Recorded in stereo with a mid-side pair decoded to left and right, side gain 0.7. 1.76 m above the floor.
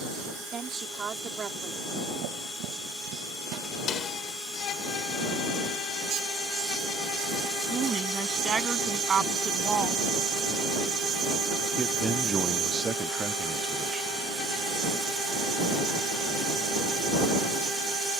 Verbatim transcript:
Then she paused abruptly. Slowly, I staggered to the opposite wall. Kit then joined the second tracking expedition.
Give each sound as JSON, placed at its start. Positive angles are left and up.
{"t": 0.5, "sound": "a woman speaking", "azimuth_deg": -35}
{"t": 2.2, "sound": "tapping", "azimuth_deg": -70}
{"t": 3.9, "sound": "a snare drum", "azimuth_deg": 40}
{"t": 7.6, "sound": "a woman speaking", "azimuth_deg": -30}
{"t": 11.8, "sound": "a man speaking", "azimuth_deg": -20}